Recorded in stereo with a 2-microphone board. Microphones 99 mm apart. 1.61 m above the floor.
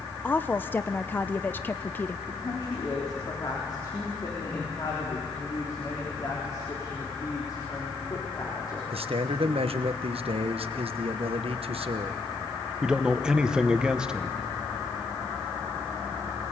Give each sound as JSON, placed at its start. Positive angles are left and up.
{"t": 0.2, "sound": "a woman speaking", "side_deg": 20, "distance_m": 0.6}
{"t": 2.3, "sound": "a woman speaking", "side_deg": 40, "distance_m": 3.5}
{"t": 8.9, "sound": "a man speaking", "side_deg": -75, "distance_m": 1.1}
{"t": 12.8, "sound": "a man speaking", "side_deg": -5, "distance_m": 1.0}